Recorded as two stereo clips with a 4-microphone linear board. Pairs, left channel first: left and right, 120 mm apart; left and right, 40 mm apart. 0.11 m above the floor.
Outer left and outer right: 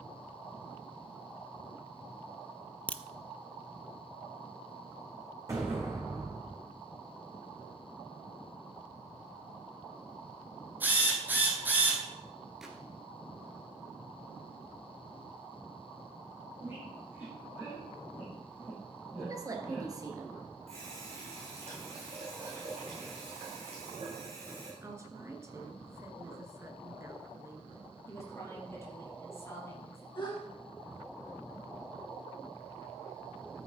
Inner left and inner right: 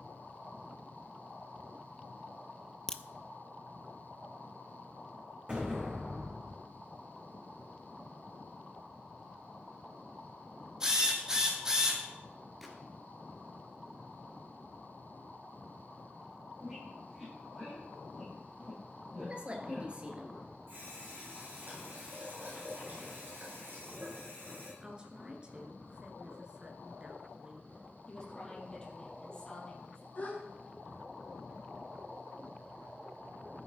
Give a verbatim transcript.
Just let Piggy see them. I'll try to, said Missus Sutton doubtfully. He was crying bitterly and sobbing.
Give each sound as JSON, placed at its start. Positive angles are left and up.
{"t": 2.9, "sound": "a crack", "side_deg": 10, "distance_m": 0.6}
{"t": 5.5, "sound": "an explosion", "side_deg": -25, "distance_m": 4.0}
{"t": 10.8, "sound": "a drill", "side_deg": -15, "distance_m": 2.5}
{"t": 12.6, "sound": "a gunshot", "side_deg": -5, "distance_m": 2.0}
{"t": 16.6, "sound": "a squeak", "side_deg": -15, "distance_m": 4.5}
{"t": 19.2, "sound": "a woman speaking", "side_deg": -30, "distance_m": 2.0}
{"t": 20.7, "sound": "a running tap", "side_deg": -55, "distance_m": 4.5}
{"t": 24.8, "sound": "a woman speaking", "side_deg": -25, "distance_m": 1.6}
{"t": 28.1, "sound": "a woman speaking", "side_deg": 20, "distance_m": 4.0}
{"t": 30.1, "sound": "a gasp", "side_deg": 35, "distance_m": 3.5}